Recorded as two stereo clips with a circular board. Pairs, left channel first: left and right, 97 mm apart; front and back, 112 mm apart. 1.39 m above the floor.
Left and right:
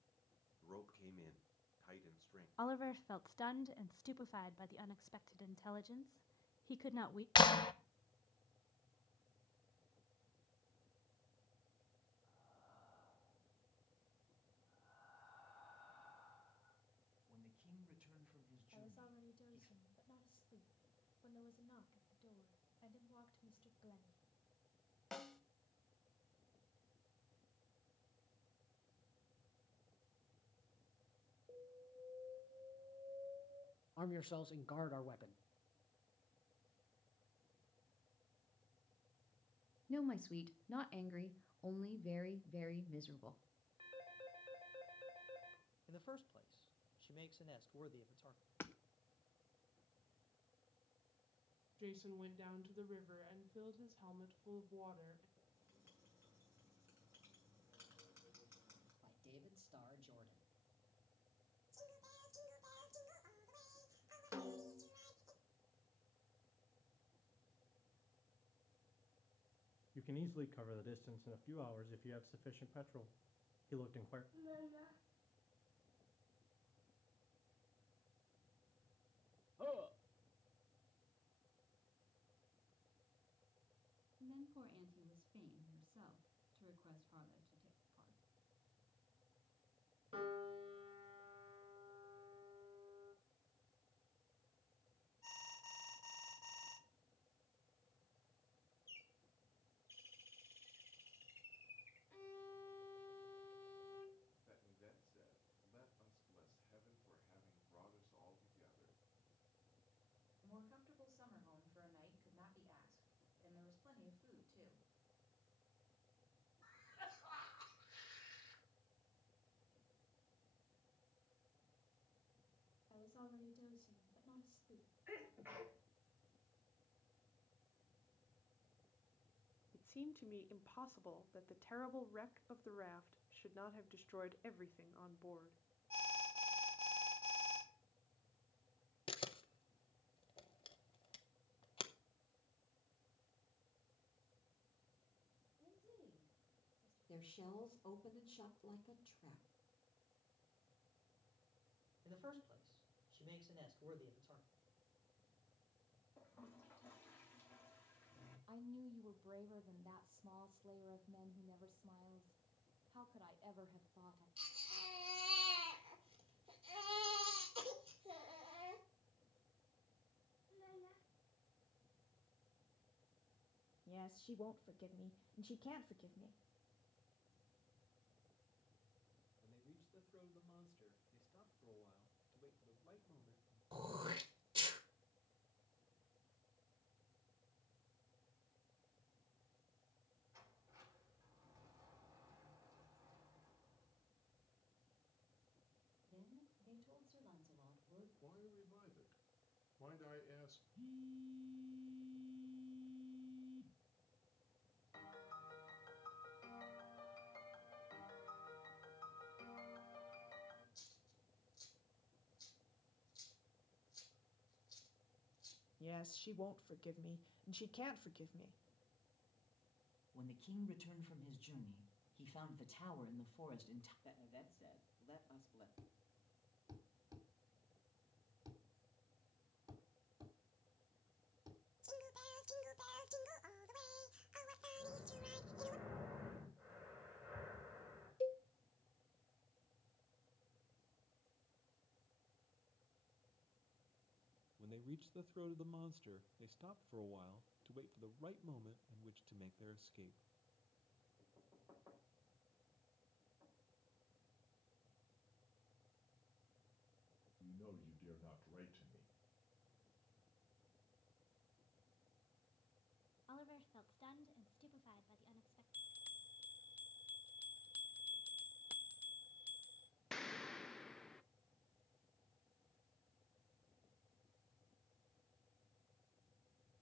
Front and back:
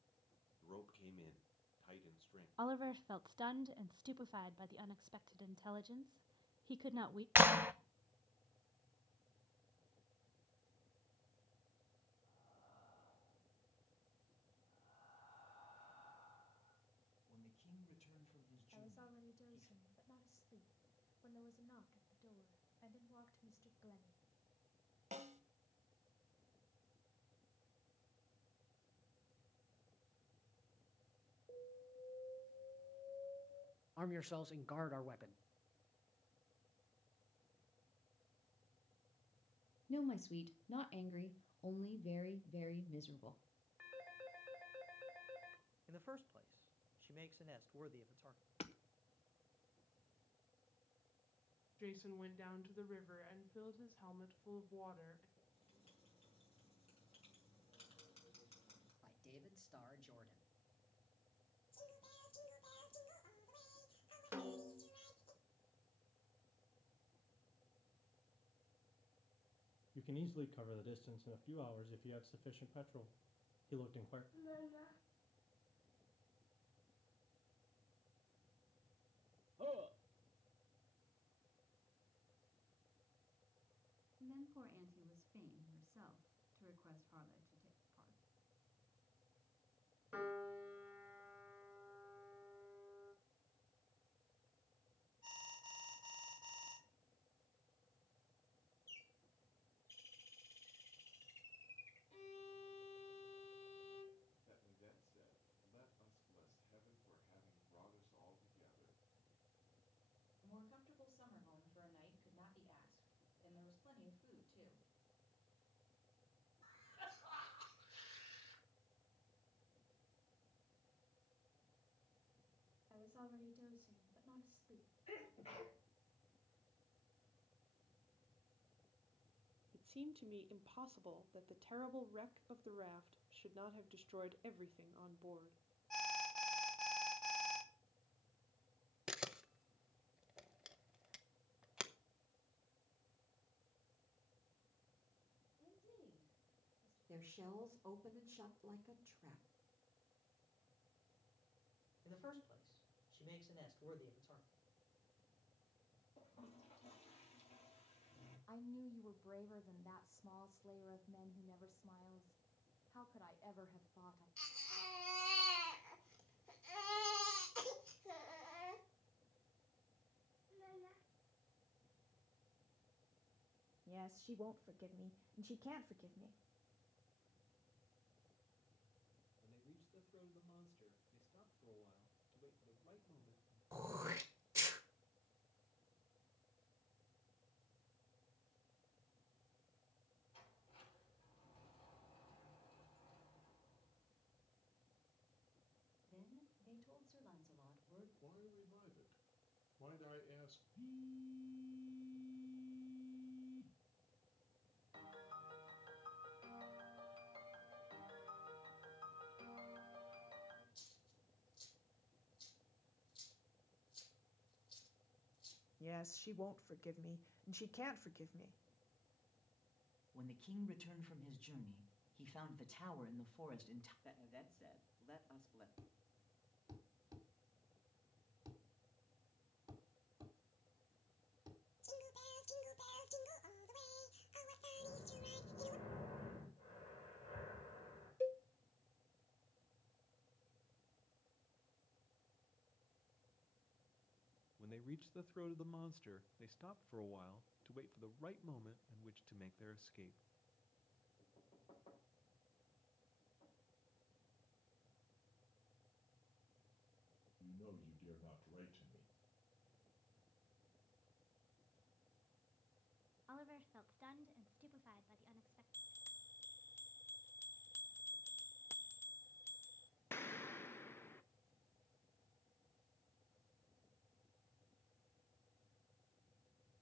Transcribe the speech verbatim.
The rope came in, tight and string. Oliver felt stunned and stupefied by the unexpected intelligence. He could not weep. When the king returned from his journey... I was already dozing, but not asleep, when there was a knock at the door, and in walked Mister Glennie. Arm yourselves and guard our weapon. No, my sweet, not angry, only very, very miserable. In the first place, she makes a nest worthy of its architect. Jason went down to the river and filled his helmet full of water. By David Starr Jordan. You can easily cover the distance in a few hours if you have sufficient petrol. He looked inquiring. Huh. And then poor Auntie was fain herself to request Harlow to take part. A more comfortable summer home for a night could not be asked, and there was plenty of food, too. I was already dozing, but not asleep. It seemed to me impossible that the terrible wreck of the raft should not have destroyed everything on board. Their shells open and shut like a trap. In the first place, she makes a nest worthy of its architect. I knew you were braver than that small slayer of men who never smiles. How could I ever have thought I... Yes, she won't forgive me, and she can't forgive me. When they reached the throat of the monster, they stopped for a while to wait for the right moment. Then they told Sir Lancelot, but why revive it? Mind I ask? Yes, she won't forgive me, and she can't forgive me. When the king returned from his journey, he found the tower in the forest in t- that, that said, let us bless. Jingle bell, jingle bell, jingle all the way. Oh, what fun it is to ride in a... When they reached the throat of the monster, they stopped for a while to wait for the right moment in which to make their escape. You know you dare not write to me. Oliver felt stunned and stupefied by the unexpected.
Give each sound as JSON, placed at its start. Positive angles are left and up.
{"t": 0.6, "sound": "a man speaking", "azimuth_deg": 35, "distance_m": 1.5}
{"t": 2.6, "sound": "a woman speaking", "azimuth_deg": 135, "distance_m": 0.5}
{"t": 7.3, "sound": "a clap", "azimuth_deg": 110, "distance_m": 0.6}
{"t": 12.2, "sound": "breathing", "azimuth_deg": 10, "distance_m": 4.0}
{"t": 17.3, "sound": "a man speaking", "azimuth_deg": -10, "distance_m": 2.5}
{"t": 18.7, "sound": "a woman speaking", "azimuth_deg": 65, "distance_m": 2.0}
{"t": 25.1, "sound": "a snare drum", "azimuth_deg": 175, "distance_m": 1.1}
{"t": 31.5, "sound": "an alarm", "azimuth_deg": -50, "distance_m": 4.0}
{"t": 34.0, "sound": "a man speaking", "azimuth_deg": 95, "distance_m": 0.8}
{"t": 39.9, "sound": "a woman speaking", "azimuth_deg": 10, "distance_m": 0.8}
{"t": 43.8, "sound": "a phone ringing", "azimuth_deg": -95, "distance_m": 2.5}
{"t": 45.9, "sound": "a man speaking", "azimuth_deg": 110, "distance_m": 0.7}
{"t": 48.6, "sound": "hammering", "azimuth_deg": 25, "distance_m": 0.7}
{"t": 51.8, "sound": "a woman speaking", "azimuth_deg": -75, "distance_m": 1.7}
{"t": 55.4, "sound": "writing", "azimuth_deg": -25, "distance_m": 6.0}
{"t": 59.0, "sound": "a man speaking", "azimuth_deg": -85, "distance_m": 2.0}
{"t": 61.7, "sound": "singing", "azimuth_deg": -35, "distance_m": 1.7}
{"t": 64.3, "sound": "a snare drum", "azimuth_deg": -125, "distance_m": 0.8}
{"t": 70.0, "sound": "a man speaking", "azimuth_deg": 25, "distance_m": 0.9}
{"t": 74.3, "sound": "a child speaking", "azimuth_deg": -55, "distance_m": 1.2}
{"t": 79.6, "sound": "a man speaking", "azimuth_deg": -160, "distance_m": 0.7}
{"t": 84.2, "sound": "a woman speaking", "azimuth_deg": -110, "distance_m": 2.0}
{"t": 90.1, "sound": "a piano", "azimuth_deg": -105, "distance_m": 2.5}
{"t": 95.2, "sound": "an alarm", "azimuth_deg": 140, "distance_m": 1.5}
{"t": 98.9, "sound": "a bird", "azimuth_deg": -45, "distance_m": 1.0}
{"t": 102.1, "sound": "a violin", "azimuth_deg": 20, "distance_m": 2.0}
{"t": 104.5, "sound": "a man speaking", "azimuth_deg": 15, "distance_m": 4.0}
{"t": 110.4, "sound": "a woman speaking", "azimuth_deg": -30, "distance_m": 6.5}
{"t": 116.6, "sound": "a cough", "azimuth_deg": 30, "distance_m": 5.0}
{"t": 122.9, "sound": "a woman speaking", "azimuth_deg": 110, "distance_m": 2.5}
{"t": 125.1, "sound": "a sneeze", "azimuth_deg": -20, "distance_m": 4.5}
{"t": 129.7, "sound": "a woman speaking", "azimuth_deg": 155, "distance_m": 0.9}
{"t": 135.9, "sound": "an alarm", "azimuth_deg": -85, "distance_m": 1.4}
{"t": 139.1, "sound": "a camera shutter", "azimuth_deg": 100, "distance_m": 0.8}
{"t": 145.6, "sound": "a woman speaking", "azimuth_deg": -35, "distance_m": 5.5}
{"t": 147.1, "sound": "a woman speaking", "azimuth_deg": 115, "distance_m": 2.0}
{"t": 152.1, "sound": "a man speaking", "azimuth_deg": -50, "distance_m": 4.5}
{"t": 156.2, "sound": "a toilet flushing", "azimuth_deg": 20, "distance_m": 2.5}
{"t": 158.5, "sound": "a woman speaking", "azimuth_deg": -60, "distance_m": 1.9}
{"t": 164.4, "sound": "a baby crying", "azimuth_deg": -80, "distance_m": 4.0}
{"t": 170.5, "sound": "a child speaking", "azimuth_deg": 100, "distance_m": 2.0}
{"t": 173.9, "sound": "a woman speaking", "azimuth_deg": 120, "distance_m": 0.9}
{"t": 179.4, "sound": "a man speaking", "azimuth_deg": 25, "distance_m": 4.0}
{"t": 183.7, "sound": "throat clearing", "azimuth_deg": -115, "distance_m": 1.4}
{"t": 190.3, "sound": "a sliding door", "azimuth_deg": -30, "distance_m": 6.5}
{"t": 196.1, "sound": "a woman speaking", "azimuth_deg": -85, "distance_m": 3.5}
{"t": 198.2, "sound": "a man speaking", "azimuth_deg": 35, "distance_m": 3.5}
{"t": 200.7, "sound": "a phone buzzing", "azimuth_deg": -70, "distance_m": 2.5}
{"t": 204.9, "sound": "a piano", "azimuth_deg": 135, "distance_m": 1.5}
{"t": 210.8, "sound": "a dropped coin", "azimuth_deg": 40, "distance_m": 5.5}
{"t": 215.8, "sound": "a woman speaking", "azimuth_deg": 65, "distance_m": 0.9}
{"t": 220.1, "sound": "a man speaking", "azimuth_deg": 80, "distance_m": 2.0}
{"t": 224.0, "sound": "a man speaking", "azimuth_deg": 85, "distance_m": 2.5}
{"t": 225.8, "sound": "a thud", "azimuth_deg": -125, "distance_m": 1.5}
{"t": 231.8, "sound": "singing", "azimuth_deg": -10, "distance_m": 0.7}
{"t": 234.8, "sound": "breathing", "azimuth_deg": -15, "distance_m": 6.0}
{"t": 238.2, "sound": "a cowbell", "azimuth_deg": 70, "distance_m": 1.4}
{"t": 244.6, "sound": "a man speaking", "azimuth_deg": -80, "distance_m": 0.6}
{"t": 251.2, "sound": "knocking", "azimuth_deg": -30, "distance_m": 6.0}
{"t": 257.4, "sound": "a man speaking", "azimuth_deg": 20, "distance_m": 2.5}
{"t": 263.3, "sound": "a woman speaking", "azimuth_deg": 105, "distance_m": 1.1}
{"t": 265.7, "sound": "a bell", "azimuth_deg": -40, "distance_m": 0.5}
{"t": 270.1, "sound": "an explosion", "azimuth_deg": 15, "distance_m": 0.6}